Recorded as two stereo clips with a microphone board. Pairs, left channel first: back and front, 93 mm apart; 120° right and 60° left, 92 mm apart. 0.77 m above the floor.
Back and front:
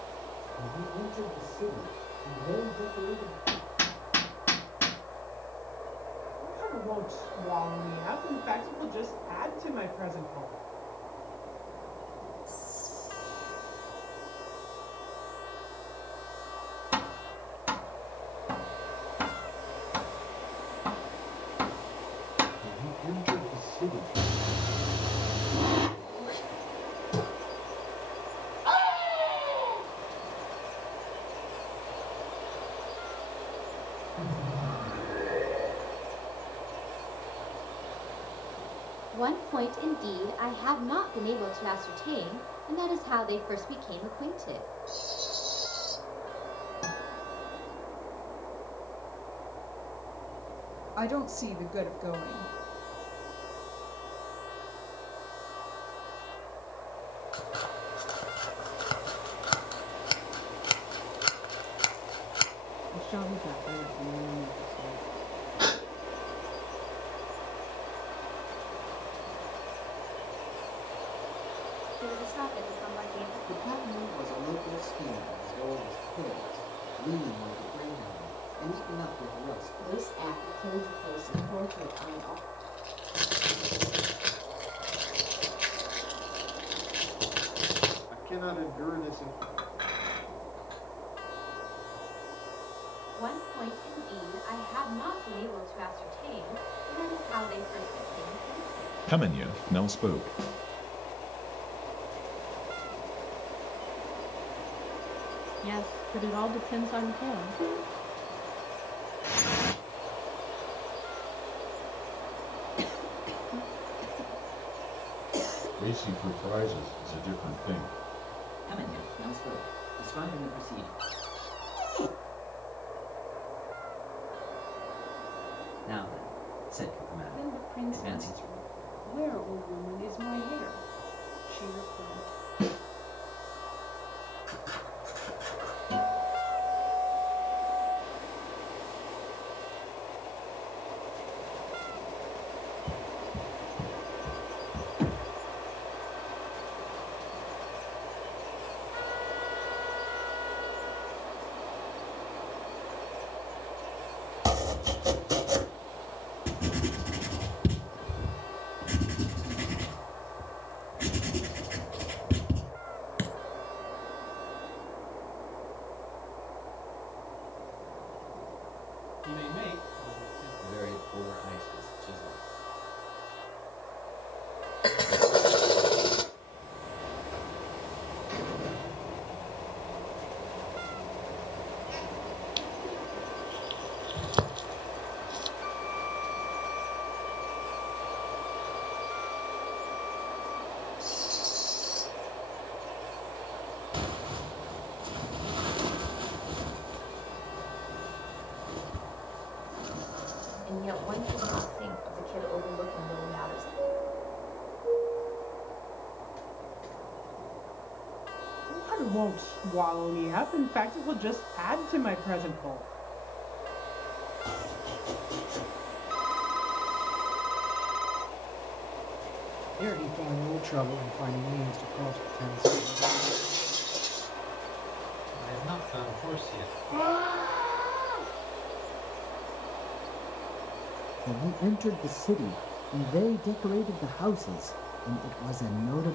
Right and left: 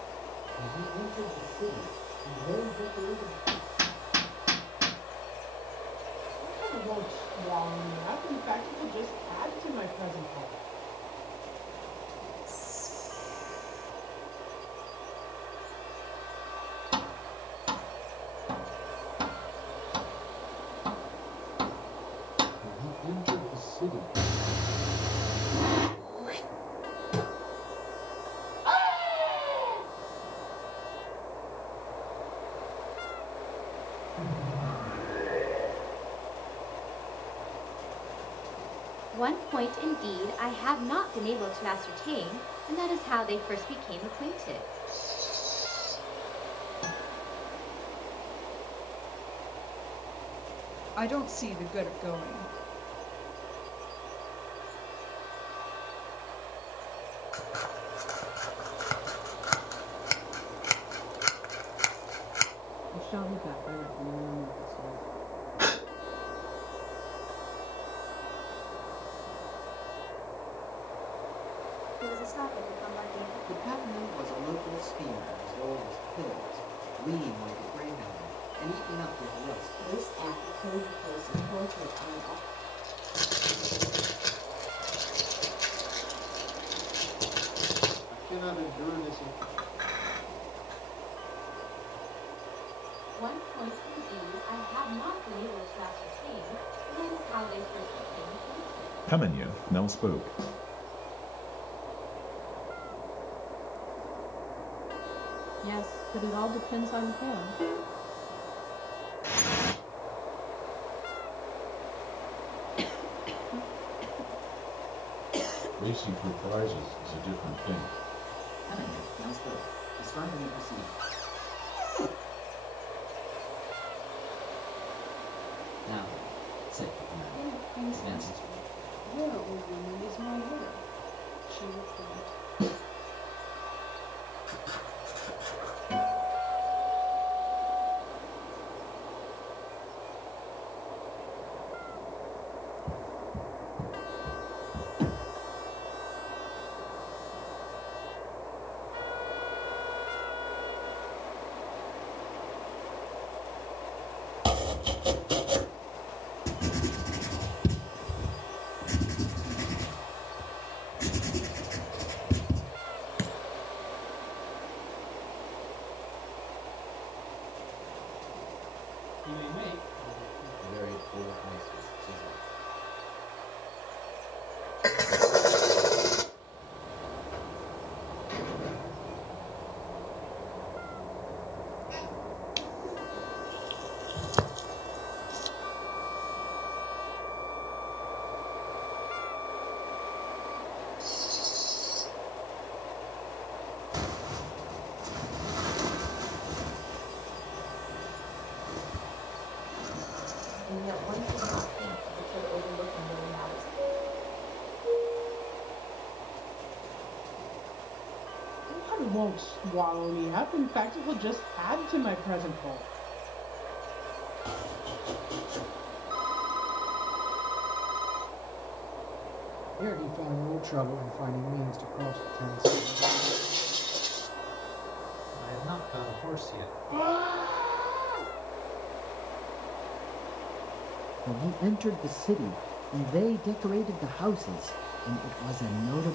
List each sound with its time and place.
0.6 s a man speaking: 35° left, 2.5 m
3.5 s hammering: 115° left, 1.8 m
6.4 s a woman speaking: 55° left, 3.5 m
12.5 s whispering: 155° left, 1.5 m
16.9 s tapping: 65° left, 0.6 m
22.6 s a man speaking: 75° left, 1.7 m
24.1 s breathing: 25° left, 3.5 m
26.0 s throat clearing: 140° left, 2.0 m
28.6 s a scream: 25° left, 3 m
34.2 s laughter: 55° right, 3 m
39.1 s a woman speaking: 40° right, 1.7 m
44.9 s a rattle: 5° right, 1.7 m
46.8 s a guitar: 135° right, 1.5 m
51.0 s a woman speaking: 35° right, 1.4 m
57.3 s scissors: 170° right, 1.1 m
62.9 s a woman speaking: 105° left, 0.8 m
65.6 s a gasp: 5° left, 1.5 m
72.0 s a woman speaking: 75° right, 2 m
73.5 s a man speaking: 135° left, 1.6 m
79.8 s a woman speaking: 35° left, 4 m
81.3 s tape being pulled: 75° right, 1.8 m
88.1 s a man speaking: 115° right, 2.0 m
89.4 s a clink: 20° left, 1.2 m
93.2 s a woman speaking: 80° left, 3.5 m
99.1 s a man speaking: 90° right, 0.8 m
100.4 s a snare drum: 90° right, 1.2 m
105.6 s a woman speaking: 110° right, 1.1 m
107.6 s a piano: 30° right, 1.6 m
109.2 s dripping: 145° right, 0.9 m
112.8 s a cough: 45° right, 1.5 m
115.8 s a man speaking: 45° left, 4 m
118.7 s a man speaking: 70° right, 3 m
121.0 s a cupboard door: straight behind, 1.0 m
125.9 s a man speaking: 70° left, 6 m
127.3 s a woman speaking: 115° right, 2 m
132.6 s a snare drum: 75° left, 6.5 m
134.5 s scissors: 50° left, 5.5 m
135.9 s a guitar: 15° right, 2.5 m
142.9 s footsteps: 15° left, 1.1 m; by 144.9 s 100° left, 3 m
145.0 s a thud: 75° left, 6 m
148.9 s a trumpet: 45° left, 6 m
154.4 s chopping: 45° left, 1.1 m
156.5 s writing: 70° right, 3 m
163.2 s a dropped coin: 140° right, 0.8 m
169.2 s a man speaking: 60° left, 6 m
170.6 s a man speaking: 95° left, 2.5 m
174.8 s a drill: 170° right, 0.9 m
176.3 s a buzzer: 60° right, 2.5 m
182.6 s crushing: 15° left, 0.6 m
185.6 s a flute: 75° left, 7 m
191.0 s a rattle: 75° left, 1.7 m
193.9 s tearing paper: 15° left, 1.0 m
200.7 s a woman speaking: 80° left, 3 m
203.8 s a chime: 75° left, 6.5 m
208.7 s a woman speaking: 60° left, 1.1 m
214.4 s chopping: 35° left, 3 m
216.1 s a phone ringing: 80° left, 1.0 m
219.8 s a man speaking: 90° left, 1.3 m
222.6 s breaking glass: 40° left, 6 m
225.3 s a man speaking: 110° left, 2.5 m
226.9 s a scream: 40° left, 6 m
231.3 s a man speaking: 135° left, 0.6 m